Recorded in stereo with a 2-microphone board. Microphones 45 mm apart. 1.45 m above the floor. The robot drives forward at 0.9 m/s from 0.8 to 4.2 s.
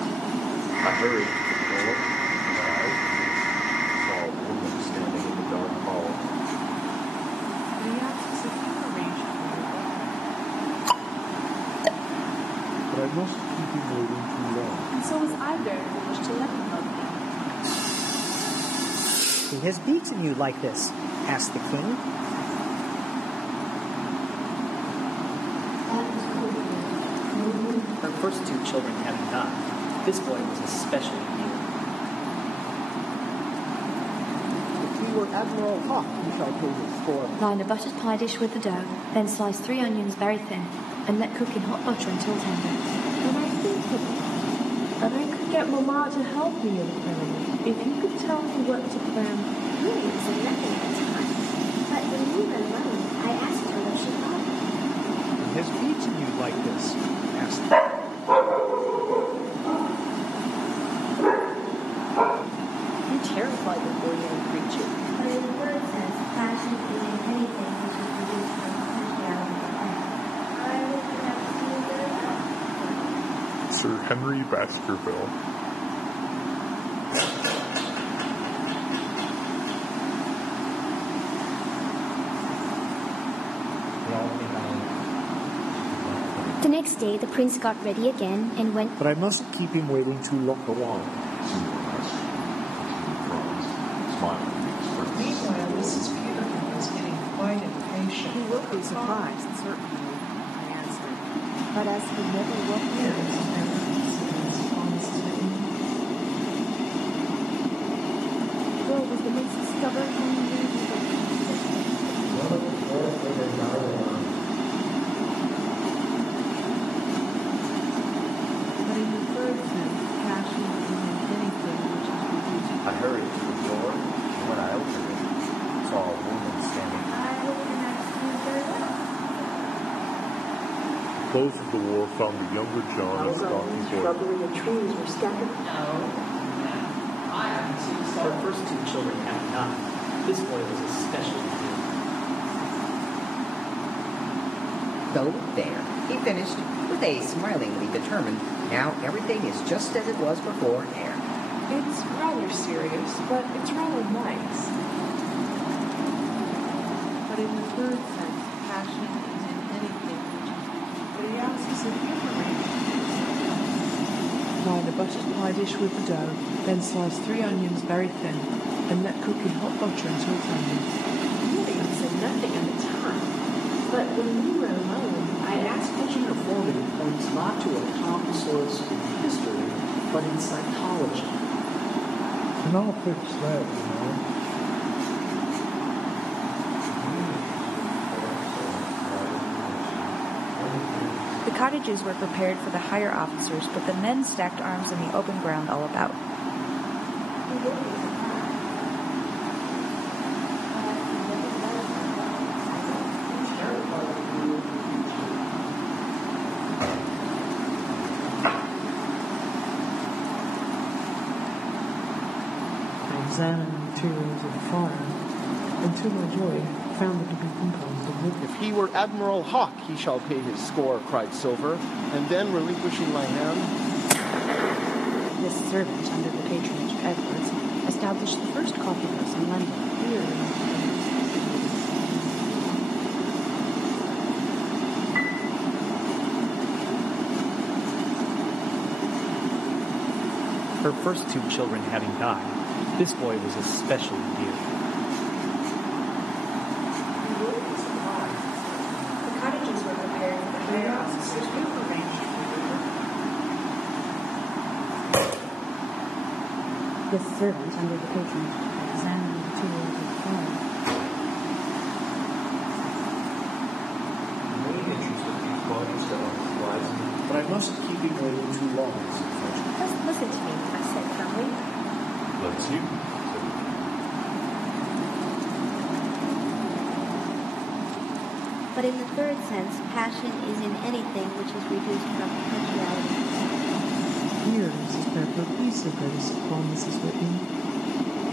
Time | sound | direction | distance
0.8 | a man speaking | 30° right (ahead or behind) | 1.7 m
7.8 | a woman speaking | 45° right (ahead or behind) | 2 m
10.9 | ticking | 20° left (ahead or behind) | 1.0 m
12.9 | a man speaking | 50° right (ahead or behind) | 1.0 m
14.9 | a woman speaking | 10° left (ahead or behind) | 4.5 m
17.6 | frying | 80° right | 9 m
19.5 | a man speaking | 65° right (ahead or behind) | 0.5 m
25.9 | a woman speaking | 90° right | 9.5 m
28.0 | a man speaking | 10° left (ahead or behind) | 3 m
34.8 | a man speaking | 80° right | 0.8 m
37.4 | a woman speaking | 25° left (ahead or behind) | 1.9 m
43.2 | a woman speaking | 25° left (ahead or behind) | 2 m
49.7 | a woman speaking | 60° right (ahead or behind) | 3.5 m
55.4 | a man speaking | 15° left (ahead or behind) | 0.7 m
57.7 | a dog barking | 5° right (ahead or behind) | 1.1 m
63.1 | a woman speaking | centre (ahead or behind) | 2.0 m
65.2 | a woman speaking | 65° right (ahead or behind) | 9.5 m
70.5 | a woman speaking | 35° right (ahead or behind) | 8.5 m
73.7 | a man speaking | 65° left (ahead or behind) | 0.6 m
77.1 | a rattle | 75° right (ahead or behind) | 4.5 m
84.0 | a man speaking | 45° right (ahead or behind) | 5 m
86.6 | a woman speaking | 25° left (ahead or behind) | 0.7 m
89.0 | a man speaking | 80° right | 0.6 m
90.7 | a man speaking | 35° right (ahead or behind) | 1.9 m
95.1 | a woman speaking | 10° right (ahead or behind) | 6.5 m
98.3 | a woman speaking | 75° right (ahead or behind) | 1.3 m
102.9 | a woman speaking | 45° right (ahead or behind) | 9 m
108.8 | a woman speaking | 50° left (ahead or behind) | 0.7 m
112.2 | a man speaking | 35° right (ahead or behind) | 7.5 m
118.9 | a woman speaking | 10° right (ahead or behind) | 1.9 m
122.8 | a man speaking | 60° right (ahead or behind) | 2.5 m
127.1 | a woman speaking | 40° right (ahead or behind) | 4 m
131.2 | a man speaking | 80° left | 0.7 m
133.1 | a woman speaking | 15° left (ahead or behind) | 5 m
135.6 | a man speaking | 15° right (ahead or behind) | 7.5 m
138.2 | a man speaking | 25° right (ahead or behind) | 5 m
145.1 | a man speaking | 20° left (ahead or behind) | 1.3 m
151.7 | a woman speaking | 25° right (ahead or behind) | 2.5 m
157.3 | a woman speaking | 5° right (ahead or behind) | 2.5 m
161.2 | a woman speaking | 80° right | 3.5 m
164.6 | a woman speaking | 15° left (ahead or behind) | 1.0 m
171.4 | a woman speaking | 20° right (ahead or behind) | 5 m
176.0 | a man speaking | 15° left (ahead or behind) | 3 m
182.6 | a man speaking | 40° left (ahead or behind) | 1.3 m
186.9 | a man speaking | 85° right | 9.5 m
191.5 | a woman speaking | 30° right (ahead or behind) | 0.7 m
197.5 | a woman speaking | 80° right | 3.5 m
203.3 | a woman speaking | 75° right (ahead or behind) | 8.5 m
206.8 | a drawer | 70° right (ahead or behind) | 4.5 m
213.1 | a woman speaking | 60° left (ahead or behind) | 1.8 m
218.4 | a man speaking | 5° left (ahead or behind) | 0.7 m
224.1 | a gunshot | 10° right (ahead or behind) | 0.8 m
225.4 | a woman speaking | 25° left (ahead or behind) | 1.1 m
230.0 | a woman speaking | 15° right (ahead or behind) | 3.5 m
235.2 | a piano | 65° right (ahead or behind) | 6 m
240.8 | a man speaking | 25° right (ahead or behind) | 0.7 m
247.2 | a woman speaking | 50° right (ahead or behind) | 7 m
249.3 | a woman speaking | 10° right (ahead or behind) | 7 m
250.7 | a woman speaking | 60° right (ahead or behind) | 3.5 m
255.1 | a thud | 60° right (ahead or behind) | 2.5 m
257.1 | a woman speaking | 70° right (ahead or behind) | 1.2 m
258.8 | a woman speaking | 55° right (ahead or behind) | 1.6 m
260.8 | a whoosh | 65° right (ahead or behind) | 6 m
264.5 | a man speaking | 75° right (ahead or behind) | 6 m
267.3 | a man speaking | 60° right (ahead or behind) | 2.5 m
269.8 | a woman speaking | 30° left (ahead or behind) | 2.5 m
272.4 | a man speaking | 40° right (ahead or behind) | 3.5 m
278.8 | a woman speaking | 5° right (ahead or behind) | 1.7 m
284.4 | a woman speaking | 75° right (ahead or behind) | 1.1 m